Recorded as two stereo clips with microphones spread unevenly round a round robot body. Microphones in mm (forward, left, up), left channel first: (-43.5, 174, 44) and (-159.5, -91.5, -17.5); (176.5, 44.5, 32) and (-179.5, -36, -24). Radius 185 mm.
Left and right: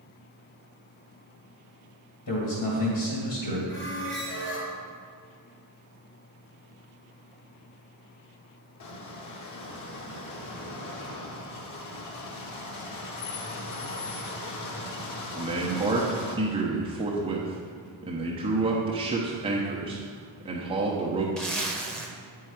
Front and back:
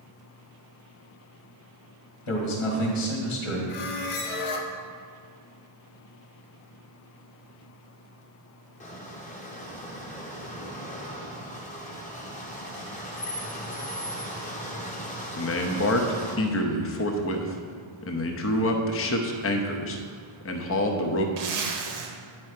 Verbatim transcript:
There was nothing sinister. And they embarked eagerly forthwith, and they drew up the ship's anchors and hauled the rope.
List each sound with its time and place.
2.3 s a man speaking: 30° left, 1.9 m
3.7 s a squeak: 5° left, 0.9 m
8.8 s a squeak: 80° left, 1.0 m
15.4 s a man speaking: 45° right, 0.8 m
21.4 s a zipper: 150° left, 1.4 m